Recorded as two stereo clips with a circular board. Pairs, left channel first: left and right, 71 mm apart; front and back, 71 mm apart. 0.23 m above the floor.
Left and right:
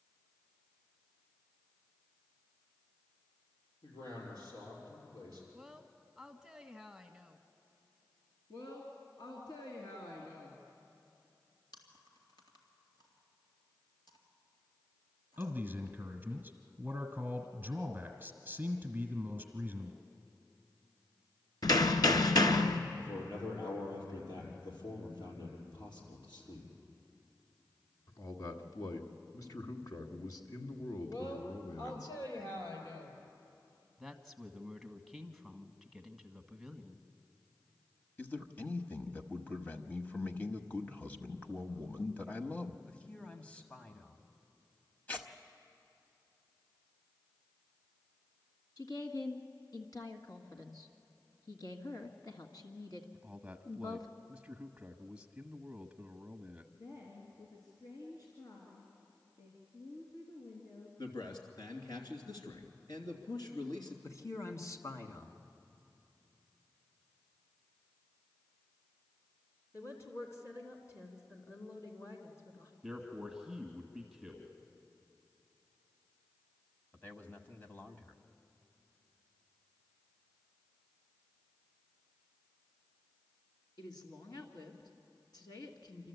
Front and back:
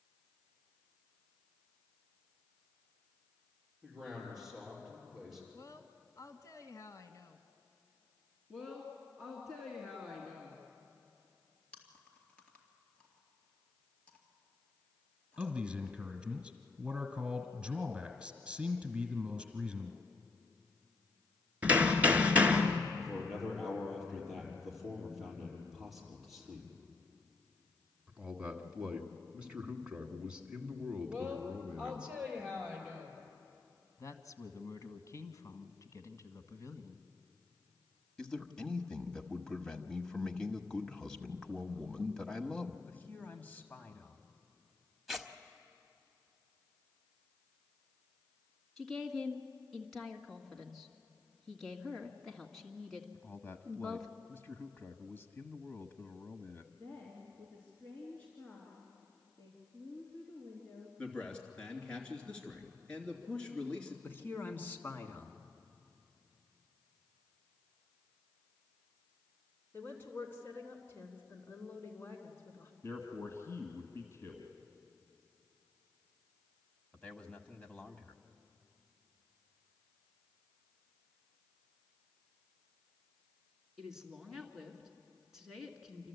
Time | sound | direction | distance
3.8 | a man speaking | 95° left | 6 m
5.5 | a woman speaking | 5° right | 1.5 m
8.5 | a woman speaking | 95° left | 2.5 m
11.7 | chewing | 75° left | 2.5 m
15.4 | a man speaking | 120° right | 1.7 m
21.6 | hammering | 110° left | 1.3 m
22.9 | a man speaking | 90° left | 5 m
28.1 | a man speaking | 105° left | 1.9 m
31.1 | a woman speaking | 105° left | 5 m
34.0 | a woman speaking | 5° left | 1.6 m
38.2 | a man speaking | 70° left | 1.0 m
42.9 | a man speaking | 40° left | 1.1 m
45.1 | tearing paper | 105° left | 1.1 m
48.8 | a woman speaking | 85° left | 1.9 m
53.1 | a man speaking | 25° right | 1.1 m
56.7 | a woman speaking | 70° left | 3 m
61.0 | a man speaking | 75° left | 3 m
64.0 | a man speaking | 60° left | 1.7 m
69.7 | a woman speaking | 55° left | 2.5 m
72.8 | a man speaking | 5° left | 1.8 m
76.9 | a man speaking | 65° left | 1.2 m
83.8 | a woman speaking | 95° left | 2.5 m